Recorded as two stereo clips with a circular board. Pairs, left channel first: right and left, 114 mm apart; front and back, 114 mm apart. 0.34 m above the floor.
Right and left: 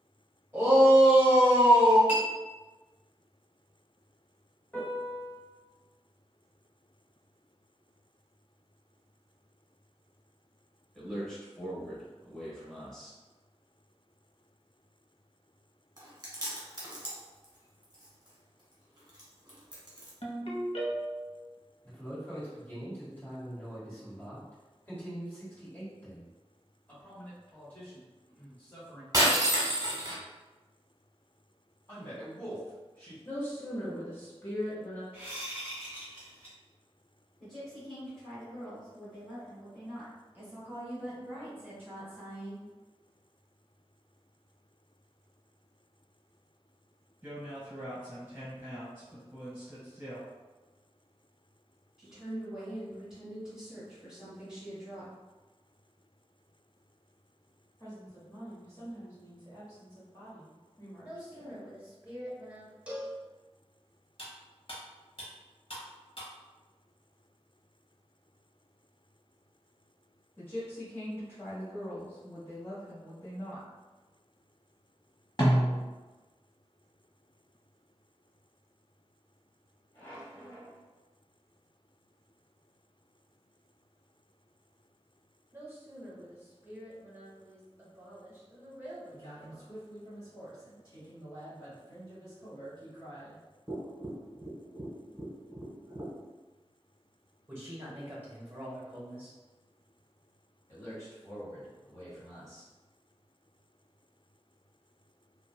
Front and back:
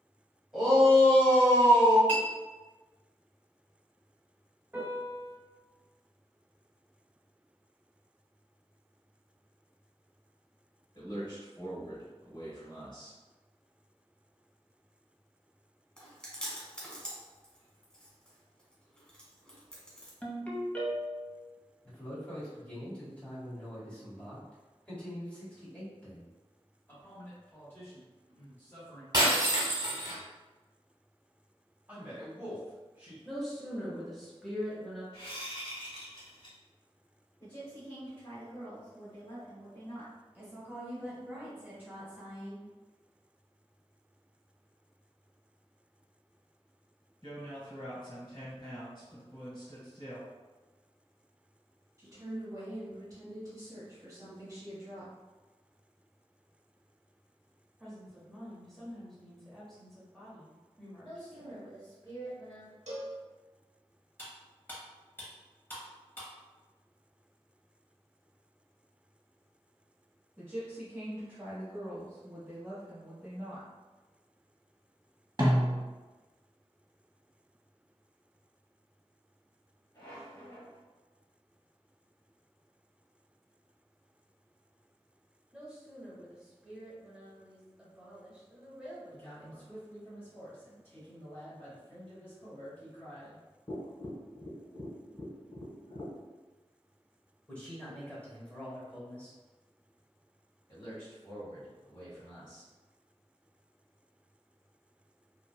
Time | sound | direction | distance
0.5 | a shout | 105° left | 1.0 m
2.1 | a clink | 45° left | 0.9 m
4.7 | a piano | 140° right | 1.0 m
10.9 | a man speaking | 5° right | 1.1 m
16.0 | chewing | 75° left | 0.9 m
20.2 | a ringtone | 75° right | 0.6 m
21.8 | a man speaking | 55° right | 1.4 m
26.9 | a man speaking | 35° right | 0.9 m
29.1 | breaking glass | 140° left | 0.8 m
31.9 | a man speaking | 120° right | 1.7 m
33.2 | a woman speaking | 80° right | 0.8 m
35.1 | a whoosh | 20° left | 1.6 m
37.4 | a woman speaking | 10° right | 1.2 m
40.4 | a woman speaking | 130° left | 1.0 m
47.2 | a man speaking | 25° left | 1.9 m
52.0 | a woman speaking | 170° left | 1.4 m
57.8 | a woman speaking | 80° right | 1.2 m
61.0 | a woman speaking | 20° left | 1.8 m
62.9 | a cowbell | 170° left | 0.7 m
64.2 | cutlery clinking | 70° right | 0.8 m
70.4 | a woman speaking | 135° right | 1.2 m
75.4 | a snare drum | 135° right | 1.0 m
79.9 | a squeak | 30° right | 1.4 m
85.5 | a woman speaking | 115° left | 0.9 m
89.1 | a man speaking | 55° right | 1.8 m
93.7 | tapping | 40° left | 0.6 m
97.5 | a man speaking | 50° left | 0.9 m
100.7 | a man speaking | 40° right | 1.8 m